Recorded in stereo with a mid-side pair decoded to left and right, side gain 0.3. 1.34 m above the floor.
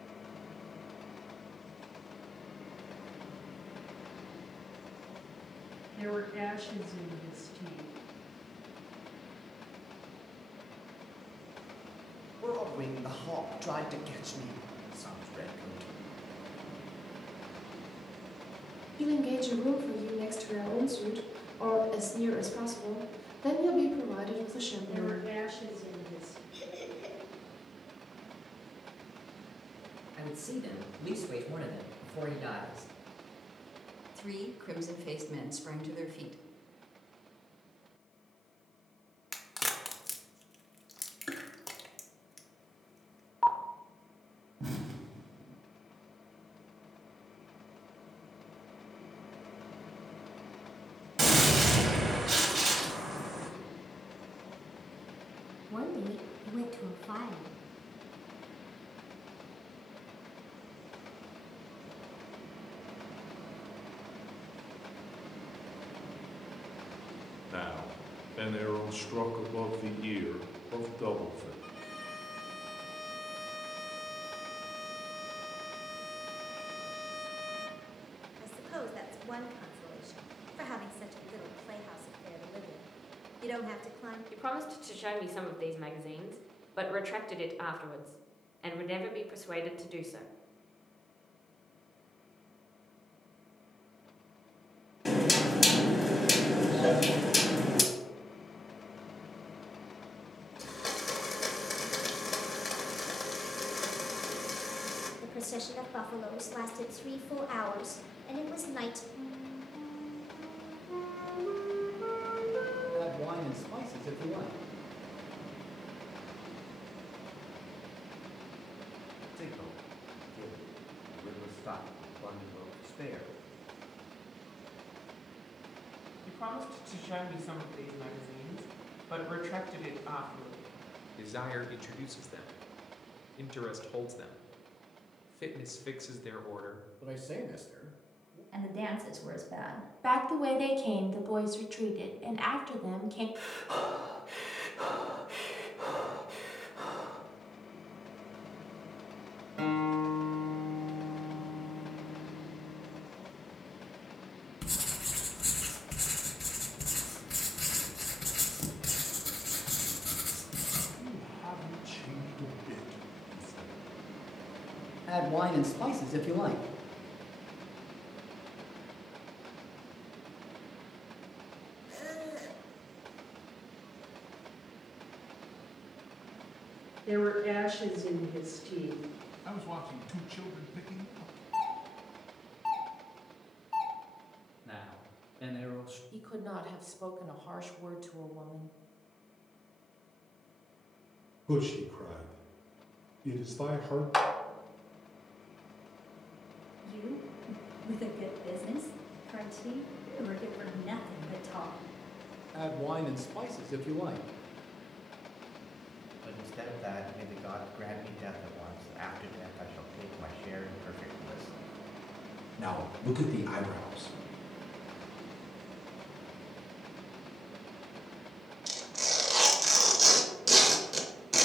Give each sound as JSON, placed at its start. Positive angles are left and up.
{"t": 6.0, "sound": "a woman speaking", "azimuth_deg": 10, "distance_m": 1.0}
{"t": 12.4, "sound": "a man speaking", "azimuth_deg": 15, "distance_m": 0.8}
{"t": 19.0, "sound": "a woman speaking", "azimuth_deg": 20, "distance_m": 0.7}
{"t": 24.9, "sound": "a woman speaking", "azimuth_deg": -70, "distance_m": 0.8}
{"t": 26.5, "sound": "laughter", "azimuth_deg": 10, "distance_m": 0.9}
{"t": 30.2, "sound": "a man speaking", "azimuth_deg": -60, "distance_m": 0.7}
{"t": 34.1, "sound": "a woman speaking", "azimuth_deg": -45, "distance_m": 0.6}
{"t": 39.3, "sound": "a crack", "azimuth_deg": 20, "distance_m": 0.6}
{"t": 44.6, "sound": "an explosion", "azimuth_deg": -50, "distance_m": 0.7}
{"t": 51.2, "sound": "a gunshot", "azimuth_deg": -70, "distance_m": 0.8}
{"t": 55.7, "sound": "a woman speaking", "azimuth_deg": 10, "distance_m": 1.0}
{"t": 67.5, "sound": "a man speaking", "azimuth_deg": 20, "distance_m": 0.6}
{"t": 71.6, "sound": "a violin", "azimuth_deg": 20, "distance_m": 0.7}
{"t": 78.4, "sound": "a woman speaking", "azimuth_deg": -40, "distance_m": 0.6}
{"t": 84.3, "sound": "a woman speaking", "azimuth_deg": 0, "distance_m": 0.7}
{"t": 95.0, "sound": "knocking", "azimuth_deg": 35, "distance_m": 0.7}
{"t": 96.8, "sound": "a cowbell", "azimuth_deg": -5, "distance_m": 0.7}
{"t": 100.6, "sound": "a blender", "azimuth_deg": 45, "distance_m": 0.6}
{"t": 105.2, "sound": "a woman speaking", "azimuth_deg": 55, "distance_m": 0.6}
{"t": 109.2, "sound": "a flute", "azimuth_deg": -10, "distance_m": 0.6}
{"t": 112.9, "sound": "a man speaking", "azimuth_deg": -35, "distance_m": 0.6}
{"t": 119.4, "sound": "a man speaking", "azimuth_deg": 35, "distance_m": 0.6}
{"t": 126.3, "sound": "a woman speaking", "azimuth_deg": 10, "distance_m": 0.9}
{"t": 131.2, "sound": "a man speaking", "azimuth_deg": 50, "distance_m": 0.5}
{"t": 137.0, "sound": "a man speaking", "azimuth_deg": -30, "distance_m": 0.6}
{"t": 138.5, "sound": "a woman speaking", "azimuth_deg": -65, "distance_m": 0.8}
{"t": 140.0, "sound": "a woman speaking", "azimuth_deg": -15, "distance_m": 0.8}
{"t": 143.3, "sound": "breathing", "azimuth_deg": -10, "distance_m": 0.6}
{"t": 149.6, "sound": "a guitar", "azimuth_deg": -70, "distance_m": 0.8}
{"t": 154.6, "sound": "writing", "azimuth_deg": 35, "distance_m": 0.7}
{"t": 161.0, "sound": "a man speaking", "azimuth_deg": 30, "distance_m": 0.7}
{"t": 165.1, "sound": "a man speaking", "azimuth_deg": 45, "distance_m": 0.7}
{"t": 171.9, "sound": "a squeak", "azimuth_deg": -15, "distance_m": 0.6}
{"t": 177.1, "sound": "a woman speaking", "azimuth_deg": -55, "distance_m": 0.6}
{"t": 179.4, "sound": "a man speaking", "azimuth_deg": 10, "distance_m": 0.9}
{"t": 181.5, "sound": "a doorbell", "azimuth_deg": 15, "distance_m": 0.8}
{"t": 184.7, "sound": "a man speaking", "azimuth_deg": -15, "distance_m": 0.5}
{"t": 186.1, "sound": "a woman speaking", "azimuth_deg": -10, "distance_m": 0.7}
{"t": 191.5, "sound": "a man speaking", "azimuth_deg": 10, "distance_m": 0.7}
{"t": 194.1, "sound": "a clap", "azimuth_deg": 15, "distance_m": 0.9}
{"t": 196.8, "sound": "a woman speaking", "azimuth_deg": 55, "distance_m": 0.7}
{"t": 202.5, "sound": "a man speaking", "azimuth_deg": 0, "distance_m": 0.6}
{"t": 206.2, "sound": "a man speaking", "azimuth_deg": 10, "distance_m": 0.9}
{"t": 212.6, "sound": "a man speaking", "azimuth_deg": 70, "distance_m": 0.7}
{"t": 218.7, "sound": "tearing paper", "azimuth_deg": -35, "distance_m": 0.6}